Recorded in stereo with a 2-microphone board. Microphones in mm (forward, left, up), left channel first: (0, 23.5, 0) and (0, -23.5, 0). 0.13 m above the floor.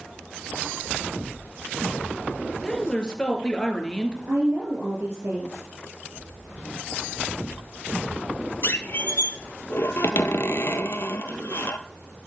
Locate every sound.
2.6 s a woman speaking: 15° left (ahead or behind), 2.5 m
4.3 s a woman speaking: 50° right (ahead or behind), 2.5 m
8.6 s a squeak: 60° left (ahead or behind), 0.8 m